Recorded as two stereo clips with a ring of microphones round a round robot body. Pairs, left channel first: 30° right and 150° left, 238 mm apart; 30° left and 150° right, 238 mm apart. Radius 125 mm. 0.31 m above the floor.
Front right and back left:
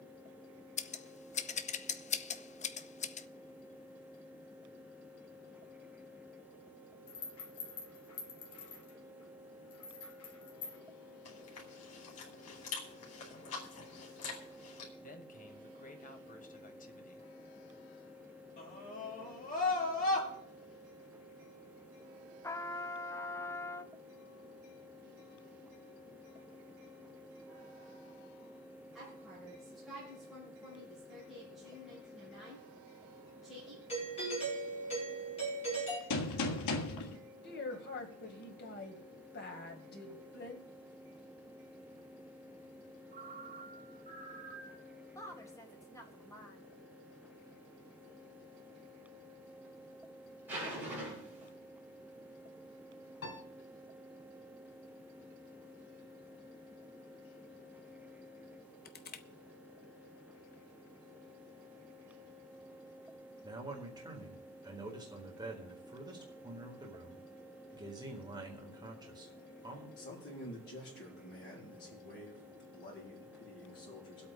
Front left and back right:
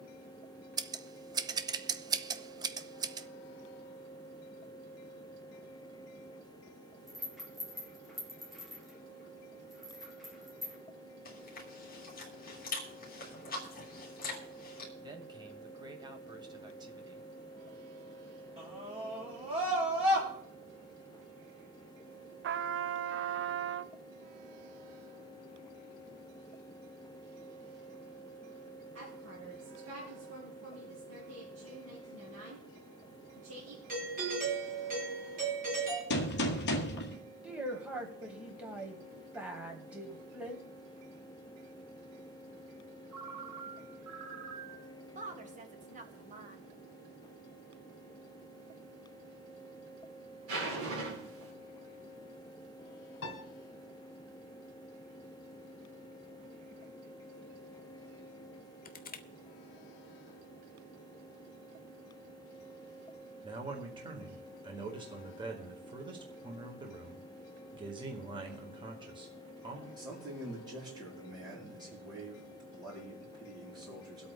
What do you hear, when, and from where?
0.8 s scissors: 80° right, 0.6 m
7.1 s a rattle: 60° right, 2.5 m
11.2 s chewing: 20° right, 2.5 m
15.0 s a man speaking: 80° right, 1.5 m
18.6 s a scream: 85° right, 6.5 m
22.4 s a trumpet: 110° right, 0.5 m
28.9 s a woman speaking: 120° right, 4 m
33.9 s a doorbell: 95° right, 8.5 m
36.1 s a gunshot: 20° right, 1.7 m
37.4 s a woman speaking: 65° right, 2 m
43.1 s a ringtone: 155° right, 2.5 m
45.1 s a woman speaking: 105° right, 1.8 m
50.5 s a zipper: 130° right, 8 m
53.2 s a piano: 5° right, 3 m
58.9 s crushing: 5° right, 0.8 m
63.4 s a man speaking: 175° right, 1.6 m
70.0 s a man speaking: 75° right, 6 m